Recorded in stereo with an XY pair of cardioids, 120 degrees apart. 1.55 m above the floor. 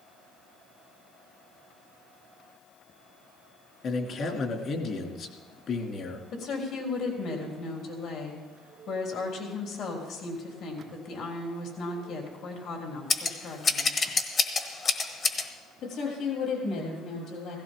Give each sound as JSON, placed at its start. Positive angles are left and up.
{"t": 3.8, "sound": "a man speaking", "azimuth_deg": 45, "distance_m": 2.5}
{"t": 6.3, "sound": "a woman speaking", "azimuth_deg": 60, "distance_m": 3.5}
{"t": 13.1, "sound": "scissors", "azimuth_deg": 35, "distance_m": 1.2}
{"t": 15.8, "sound": "a woman speaking", "azimuth_deg": 60, "distance_m": 8.0}